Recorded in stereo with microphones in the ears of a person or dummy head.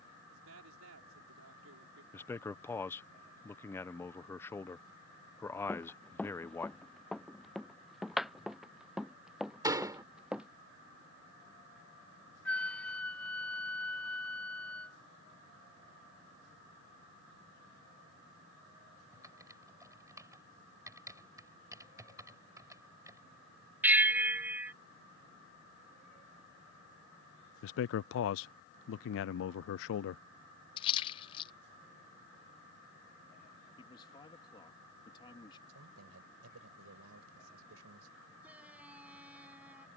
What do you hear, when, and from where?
0.3 s a man speaking: 80° right
2.1 s a man speaking: 15° left (ahead or behind)
5.7 s running footsteps: 5° left (ahead or behind); by 10.5 s 5° right (ahead or behind)
9.6 s a door slam: 15° right (ahead or behind)
12.4 s a flute: 5° left (ahead or behind)
19.1 s typing on a keyboard: 15° right (ahead or behind)
23.8 s a bell: 10° right (ahead or behind)
27.6 s a man speaking: 65° left (ahead or behind)
30.8 s a splash: 30° left (ahead or behind)
33.8 s a man speaking: 25° left (ahead or behind)
35.7 s a man speaking: 80° right
38.4 s a shout: 5° right (ahead or behind)